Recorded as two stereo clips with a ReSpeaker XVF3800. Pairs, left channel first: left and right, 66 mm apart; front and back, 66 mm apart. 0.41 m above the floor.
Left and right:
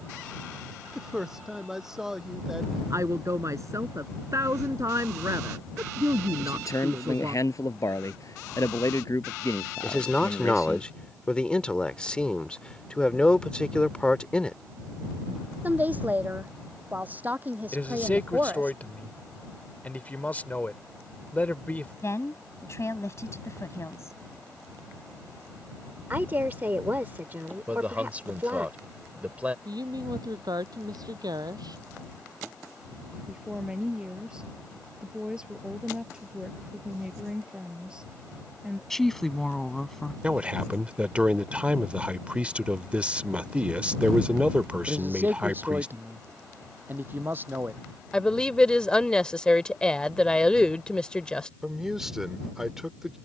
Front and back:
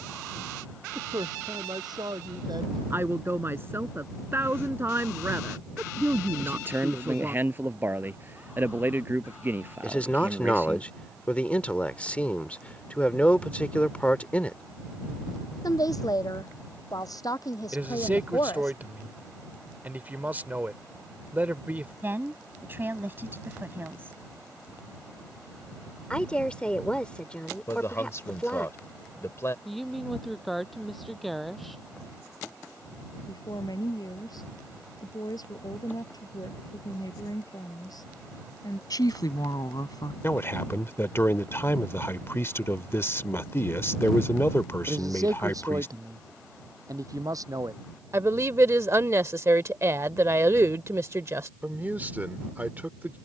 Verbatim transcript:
The first time I saw you, then I will go myself a thousand times rather. Will you not? He turned to bring a handful of barley and a belated group of guinea fowls. It is not knowledge, for the intellect seems to have no particular part in it. Some days later, while stalking his prey in the forest... It is a sacred story to me, and if you must know it, let it be... Then the trail lifted to the foothills. I dare say it was, said Johnny, but or the huntsman the thought the plant... You mean with regard to Mister Garish? Before many years, the boys were old enough to work for the neighboring farms, and chiefly, moreover, for... Now it happened that during the time of the high priesthood of this Matthias, there was another person made high priest. And if you must know it, I believe it is unnecessary to add that I allude to Mister Just. From Houston, I took the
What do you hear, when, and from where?
0.9 s a man speaking: 170° right
2.9 s a woman speaking: 125° right
6.4 s a man speaking: 125° left
9.8 s a man speaking: 40° left
15.6 s a woman speaking: 25° right
17.7 s a man speaking: 135° left
22.0 s a woman speaking: 125° left
26.1 s a woman speaking: 60° right
27.7 s a man speaking: 30° right
29.6 s a woman speaking: 90° right
33.3 s a woman speaking: 10° right
38.9 s a woman speaking: 5° left
40.2 s a man speaking: 25° right
44.9 s a man speaking: 150° right
48.1 s a woman speaking: 160° left
51.6 s a man speaking: 165° right